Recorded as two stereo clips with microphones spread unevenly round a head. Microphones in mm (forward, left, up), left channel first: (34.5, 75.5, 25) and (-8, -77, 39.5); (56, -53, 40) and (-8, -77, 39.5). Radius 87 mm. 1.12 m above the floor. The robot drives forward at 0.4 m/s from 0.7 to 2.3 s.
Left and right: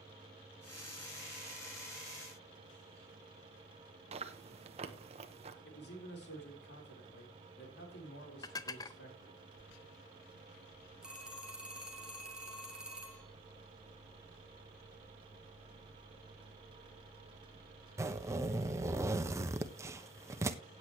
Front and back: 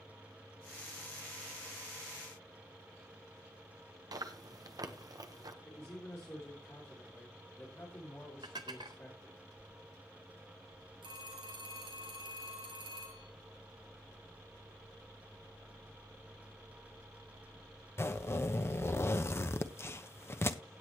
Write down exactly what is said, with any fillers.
It was even a surgeon confidently that nothing more was to be expected.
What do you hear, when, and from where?
4.1 s chewing: 155° right, 1.3 m
5.6 s a man speaking: 85° left, 4 m
8.4 s dishes clattering: 145° left, 0.6 m
11.0 s a phone ringing: 170° left, 1.6 m
18.0 s a zipper: 30° right, 1.1 m